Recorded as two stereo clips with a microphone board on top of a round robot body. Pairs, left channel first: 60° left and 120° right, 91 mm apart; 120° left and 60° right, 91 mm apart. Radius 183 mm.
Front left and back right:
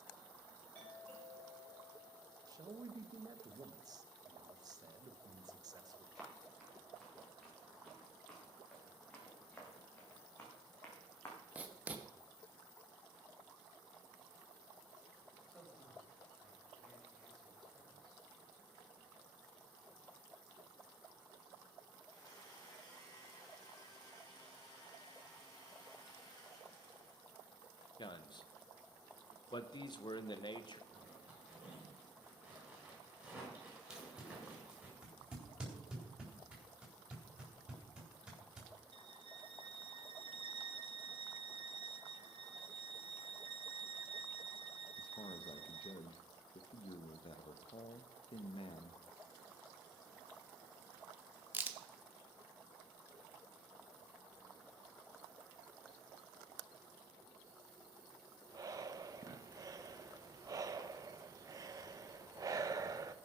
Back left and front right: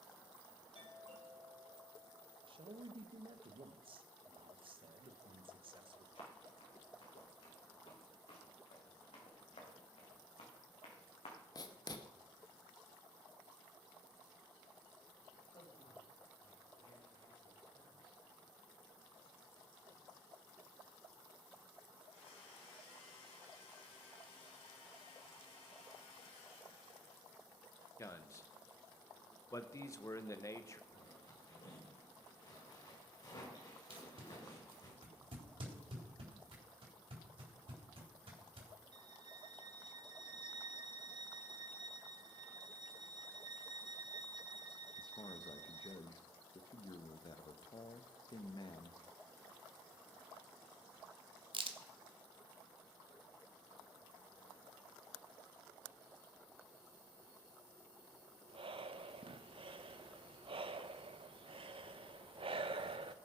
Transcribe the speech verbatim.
Shall we begin at once? Love said, unsuccessfully. Guns, but these were in the nature. As far as I could judge, the figure was that of a tall, thin man.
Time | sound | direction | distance
0.8 | a doorbell | 135° left | 5.5 m
2.5 | a man speaking | 75° right | 1.2 m
6.2 | running footsteps | 145° left | 5.5 m
11.6 | writing | 165° left | 1.2 m
15.5 | a man speaking | 150° left | 5.5 m
22.0 | a blender | 110° left | 3.5 m
28.0 | a man speaking | 70° left | 1.2 m
30.9 | a zipper | 165° left | 8 m
33.9 | tape being pulled | 40° right | 4 m
38.9 | a violin | 100° right | 1.0 m
45.0 | a man speaking | 80° left | 0.9 m
51.5 | a crack | 55° right | 1.6 m
58.5 | breathing | 70° right | 0.8 m